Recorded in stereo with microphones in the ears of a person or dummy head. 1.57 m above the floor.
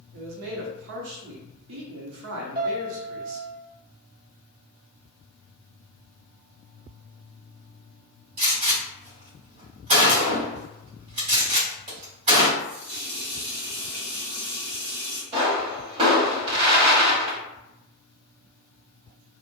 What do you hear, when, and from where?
0.1 s a man speaking: 70° right (ahead or behind), 0.7 m
2.5 s a piano: 25° right (ahead or behind), 0.8 m
8.4 s a gunshot: 35° right (ahead or behind), 1.6 m
12.6 s a running tap: 35° right (ahead or behind), 1.4 m
15.3 s a pop: 30° right (ahead or behind), 1.2 m